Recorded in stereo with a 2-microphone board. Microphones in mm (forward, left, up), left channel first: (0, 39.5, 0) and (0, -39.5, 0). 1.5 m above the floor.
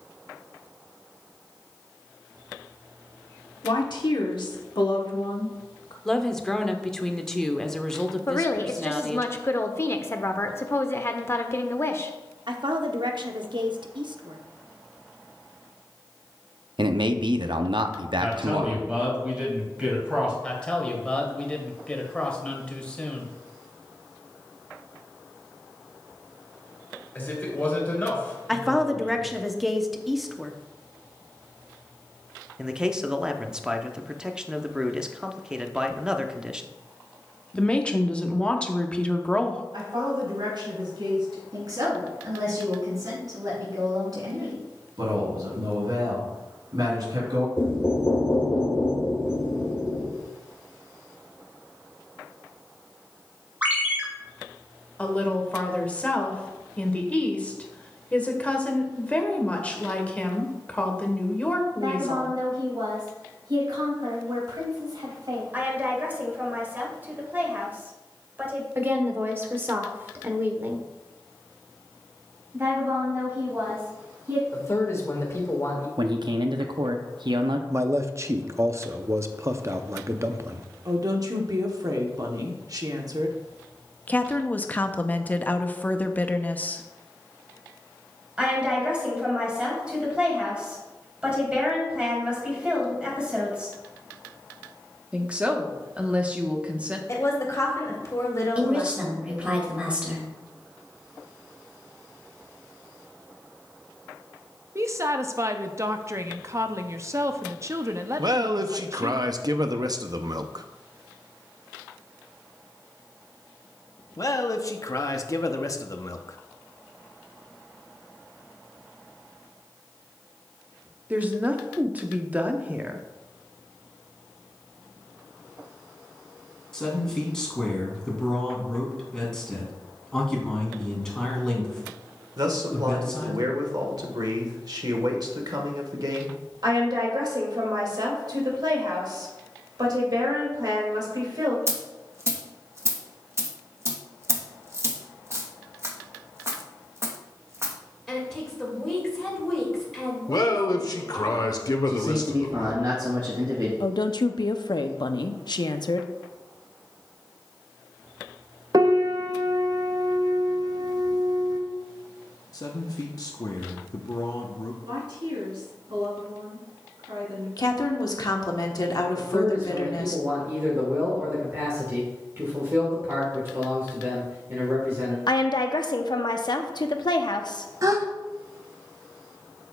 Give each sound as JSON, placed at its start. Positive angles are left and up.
{"t": 3.6, "sound": "a woman speaking", "side_deg": 75, "distance_m": 1.1}
{"t": 6.0, "sound": "a woman speaking", "side_deg": 5, "distance_m": 0.7}
{"t": 8.3, "sound": "a woman speaking", "side_deg": 35, "distance_m": 0.7}
{"t": 12.5, "sound": "a woman speaking", "side_deg": -80, "distance_m": 0.8}
{"t": 16.8, "sound": "a man speaking", "side_deg": -85, "distance_m": 0.5}
{"t": 18.2, "sound": "a man speaking", "side_deg": -15, "distance_m": 1.6}
{"t": 20.4, "sound": "a man speaking", "side_deg": 15, "distance_m": 1.6}
{"t": 27.1, "sound": "a man speaking", "side_deg": 20, "distance_m": 2.5}
{"t": 28.5, "sound": "a woman speaking", "side_deg": 0, "distance_m": 0.7}
{"t": 32.6, "sound": "a man speaking", "side_deg": -10, "distance_m": 0.6}
{"t": 37.5, "sound": "a woman speaking", "side_deg": 15, "distance_m": 0.7}
{"t": 39.7, "sound": "a woman speaking", "side_deg": -80, "distance_m": 3.5}
{"t": 41.5, "sound": "a woman speaking", "side_deg": -55, "distance_m": 3.5}
{"t": 45.0, "sound": "a man speaking", "side_deg": -60, "distance_m": 3.0}
{"t": 47.6, "sound": "knocking", "side_deg": 35, "distance_m": 2.5}
{"t": 53.6, "sound": "a ringtone", "side_deg": -20, "distance_m": 1.1}
{"t": 55.0, "sound": "a woman speaking", "side_deg": 20, "distance_m": 1.2}
{"t": 61.8, "sound": "a woman speaking", "side_deg": -65, "distance_m": 2.5}
{"t": 65.5, "sound": "a woman speaking", "side_deg": -25, "distance_m": 1.8}
{"t": 68.8, "sound": "a woman speaking", "side_deg": -30, "distance_m": 1.0}
{"t": 72.5, "sound": "a woman speaking", "side_deg": -30, "distance_m": 2.5}
{"t": 74.5, "sound": "a man speaking", "side_deg": 35, "distance_m": 1.8}
{"t": 76.0, "sound": "a man speaking", "side_deg": -70, "distance_m": 0.5}
{"t": 77.7, "sound": "a man speaking", "side_deg": -40, "distance_m": 0.5}
{"t": 80.8, "sound": "a woman speaking", "side_deg": -50, "distance_m": 1.0}
{"t": 84.1, "sound": "a woman speaking", "side_deg": 20, "distance_m": 0.5}
{"t": 88.4, "sound": "a woman speaking", "side_deg": -15, "distance_m": 3.5}
{"t": 95.1, "sound": "a woman speaking", "side_deg": -15, "distance_m": 1.0}
{"t": 97.1, "sound": "a woman speaking", "side_deg": 40, "distance_m": 1.9}
{"t": 98.5, "sound": "a woman speaking", "side_deg": -15, "distance_m": 2.0}
{"t": 104.8, "sound": "a woman speaking", "side_deg": -40, "distance_m": 0.5}
{"t": 108.2, "sound": "a man speaking", "side_deg": -55, "distance_m": 0.6}
{"t": 114.2, "sound": "a man speaking", "side_deg": 45, "distance_m": 0.7}
{"t": 121.1, "sound": "a woman speaking", "side_deg": -20, "distance_m": 0.7}
{"t": 126.7, "sound": "a man speaking", "side_deg": 10, "distance_m": 2.5}
{"t": 132.4, "sound": "a man speaking", "side_deg": -60, "distance_m": 1.2}
{"t": 136.6, "sound": "a woman speaking", "side_deg": -65, "distance_m": 2.5}
{"t": 141.7, "sound": "a dropped coin", "side_deg": -35, "distance_m": 0.9}
{"t": 148.1, "sound": "a woman speaking", "side_deg": 5, "distance_m": 2.0}
{"t": 150.3, "sound": "a man speaking", "side_deg": 55, "distance_m": 0.9}
{"t": 151.9, "sound": "a man speaking", "side_deg": -85, "distance_m": 3.0}
{"t": 153.8, "sound": "a woman speaking", "side_deg": 65, "distance_m": 0.5}
{"t": 158.7, "sound": "a piano", "side_deg": -55, "distance_m": 0.8}
{"t": 162.5, "sound": "a man speaking", "side_deg": 55, "distance_m": 0.8}
{"t": 164.8, "sound": "a woman speaking", "side_deg": -85, "distance_m": 3.5}
{"t": 167.6, "sound": "a woman speaking", "side_deg": 55, "distance_m": 1.1}
{"t": 169.2, "sound": "a man speaking", "side_deg": -35, "distance_m": 1.5}
{"t": 175.3, "sound": "a woman speaking", "side_deg": 65, "distance_m": 0.7}
{"t": 177.8, "sound": "a gasp", "side_deg": -45, "distance_m": 0.6}